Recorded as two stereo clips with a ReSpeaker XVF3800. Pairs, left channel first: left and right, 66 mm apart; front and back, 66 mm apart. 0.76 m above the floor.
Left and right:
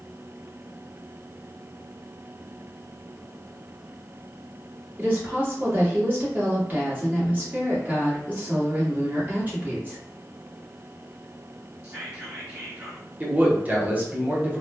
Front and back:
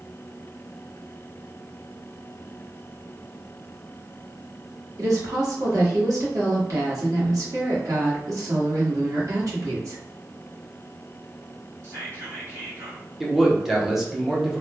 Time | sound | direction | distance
5.0 | a woman speaking | 150° right | 1.2 m
11.8 | whispering | 140° right | 1.8 m
13.2 | a man speaking | 105° right | 0.6 m